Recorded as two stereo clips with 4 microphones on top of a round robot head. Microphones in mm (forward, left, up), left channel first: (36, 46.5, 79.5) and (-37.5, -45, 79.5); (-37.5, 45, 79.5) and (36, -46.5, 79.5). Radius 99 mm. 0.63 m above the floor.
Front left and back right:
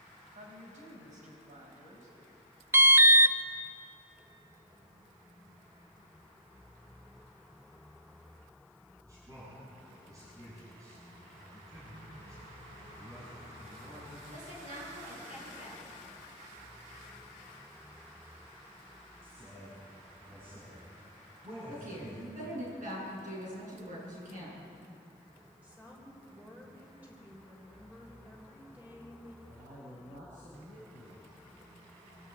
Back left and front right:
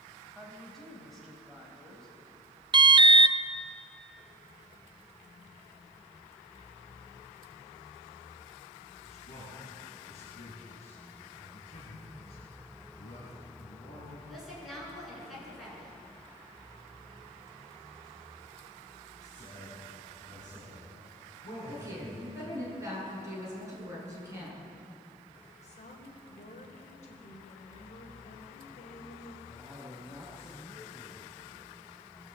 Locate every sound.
0.3 s a woman speaking: 145° right, 4.5 m
2.7 s an alarm: 70° right, 0.9 m
9.1 s a man speaking: 170° left, 8 m
14.3 s a woman speaking: 140° right, 8 m
19.2 s a man speaking: 175° right, 6.5 m
21.7 s a woman speaking: 120° right, 8.5 m
25.6 s a woman speaking: 155° left, 3.5 m
29.5 s a man speaking: 125° right, 4.5 m